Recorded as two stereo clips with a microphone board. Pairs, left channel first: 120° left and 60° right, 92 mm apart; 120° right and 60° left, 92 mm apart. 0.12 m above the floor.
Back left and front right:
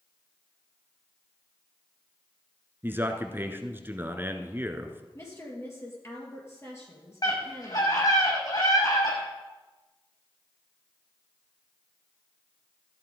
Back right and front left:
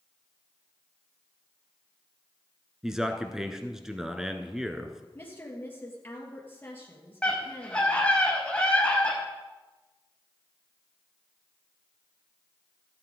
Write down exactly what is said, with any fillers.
These occupations do not end here. Mister and Missus Albert Sessions of Canada.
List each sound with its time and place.
2.8 s a man speaking: 20° right, 1.3 m
5.2 s a woman speaking: 175° left, 2.5 m
7.2 s a scream: 160° left, 5.5 m